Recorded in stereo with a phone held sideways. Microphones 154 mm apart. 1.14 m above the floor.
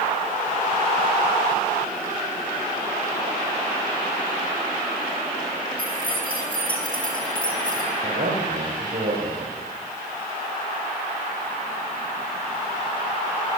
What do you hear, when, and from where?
5.8 s keys jangling: 10° left (ahead or behind), 7.5 m; by 7.9 s 5° left (ahead or behind), 7 m
8.0 s a man speaking: 75° right (ahead or behind), 6.5 m